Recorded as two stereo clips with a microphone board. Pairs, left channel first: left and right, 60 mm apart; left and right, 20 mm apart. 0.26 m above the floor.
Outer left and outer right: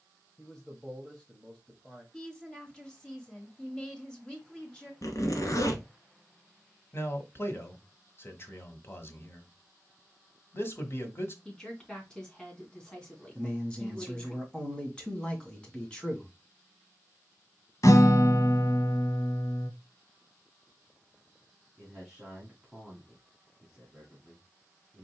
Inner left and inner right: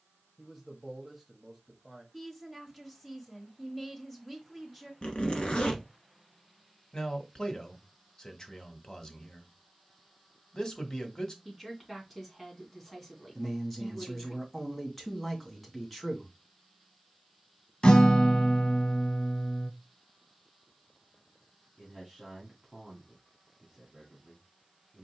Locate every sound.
0.4 s a man speaking: 10° left (ahead or behind), 1.3 m
2.1 s a woman speaking: 10° left (ahead or behind), 1.1 m
5.0 s a zipper: 65° left (ahead or behind), 1.5 m
6.9 s a man speaking: 40° left (ahead or behind), 1.3 m
11.4 s a woman speaking: 10° left (ahead or behind), 2.5 m
13.3 s a man speaking: 15° left (ahead or behind), 2 m
17.8 s a guitar: 60° left (ahead or behind), 0.9 m
21.8 s a man speaking: 5° right (ahead or behind), 1.9 m